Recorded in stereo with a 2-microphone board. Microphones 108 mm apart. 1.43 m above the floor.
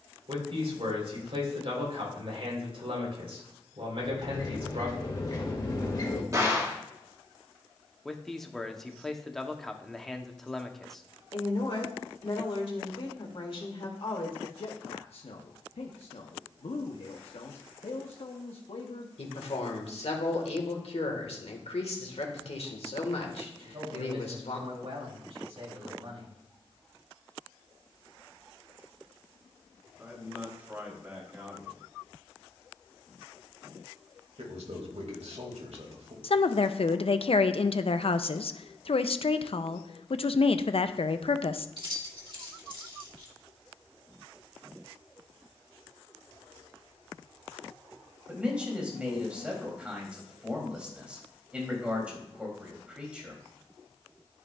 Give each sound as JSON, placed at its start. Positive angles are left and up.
{"t": 0.3, "sound": "a man speaking", "side_deg": -65, "distance_m": 4.0}
{"t": 4.0, "sound": "a sliding door", "side_deg": 40, "distance_m": 1.7}
{"t": 6.3, "sound": "a gunshot", "side_deg": -30, "distance_m": 1.5}
{"t": 8.1, "sound": "a man speaking", "side_deg": 5, "distance_m": 0.9}
{"t": 11.3, "sound": "a woman speaking", "side_deg": 55, "distance_m": 1.9}
{"t": 14.6, "sound": "a man speaking", "side_deg": 70, "distance_m": 0.9}
{"t": 19.2, "sound": "a man speaking", "side_deg": 70, "distance_m": 1.7}
{"t": 23.6, "sound": "a man speaking", "side_deg": -65, "distance_m": 3.0}
{"t": 29.9, "sound": "a man speaking", "side_deg": -20, "distance_m": 3.0}
{"t": 34.4, "sound": "a man speaking", "side_deg": -80, "distance_m": 2.5}
{"t": 36.2, "sound": "a woman speaking", "side_deg": 60, "distance_m": 0.5}
{"t": 41.8, "sound": "keys jangling", "side_deg": -55, "distance_m": 1.9}
{"t": 48.3, "sound": "a man speaking", "side_deg": -10, "distance_m": 3.0}